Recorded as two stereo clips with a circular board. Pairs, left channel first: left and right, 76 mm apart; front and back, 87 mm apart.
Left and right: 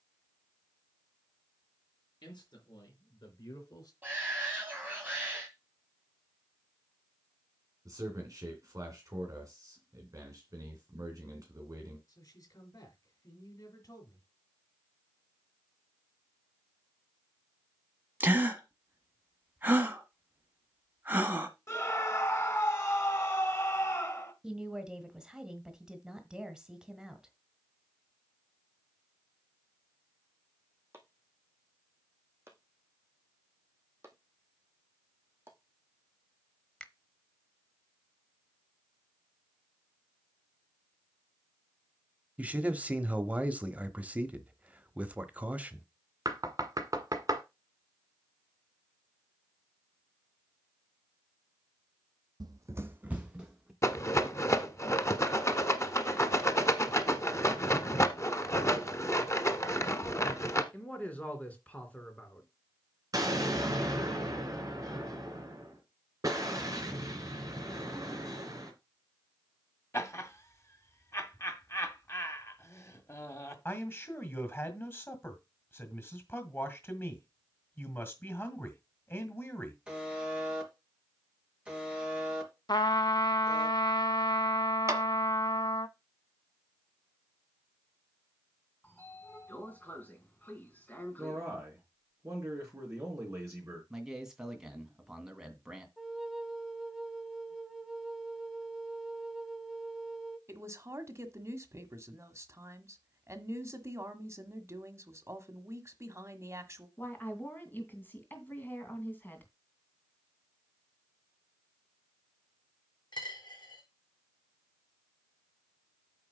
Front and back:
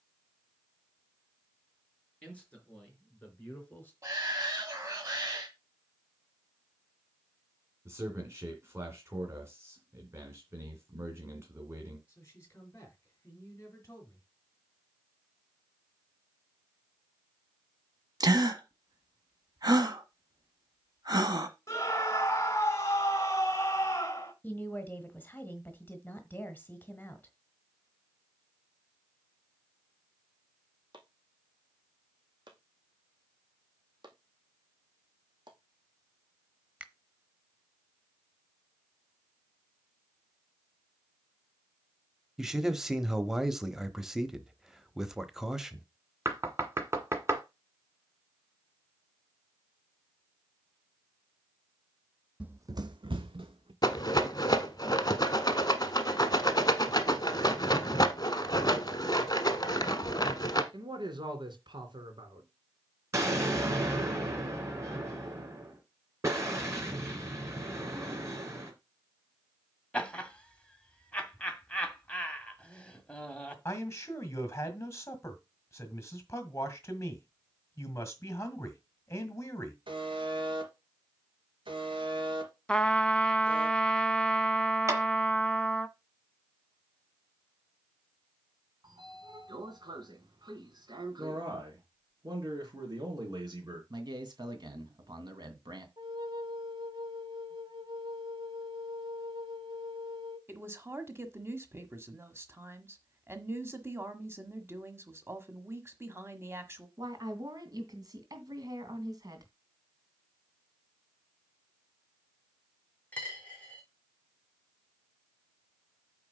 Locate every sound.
2.2 s a man speaking: 75° left, 4.5 m; by 3.9 s 65° left, 3.5 m
4.0 s a shout: 145° right, 2 m
7.8 s a man speaking: 125° right, 2 m
12.1 s a man speaking: 60° left, 4.5 m
18.2 s a gasp: 150° right, 1.4 m
21.7 s a scream: 50° left, 1.9 m
24.4 s a woman speaking: 25° right, 1.4 m
30.9 s chopping: 150° right, 2 m
36.8 s a finger snap: 140° left, 0.9 m
42.4 s a man speaking: 105° right, 0.9 m
46.2 s knocking: 125° right, 1.7 m
52.4 s running footsteps: 105° right, 0.5 m; by 53.7 s 170° right, 1.7 m
53.8 s a rattle: 40° left, 1.0 m
60.7 s a man speaking: 160° left, 2.5 m
63.1 s an explosion: 125° right, 3 m
69.9 s laughter: 70° left, 1.8 m
73.7 s a man speaking: 45° left, 1.9 m
79.9 s a buzzer: 165° right, 3 m
82.7 s a trumpet: 80° left, 0.7 m
84.9 s a clap: 130° right, 1.5 m
88.8 s a sliding door: 155° left, 2 m
91.2 s a man speaking: 140° right, 3.5 m
93.9 s a man speaking: 170° right, 2 m
96.0 s a flute: straight behind, 1.0 m
100.5 s a woman speaking: 125° right, 1.4 m
107.0 s a woman speaking: 150° left, 2.5 m
113.1 s a dropped coin: 75° left, 3 m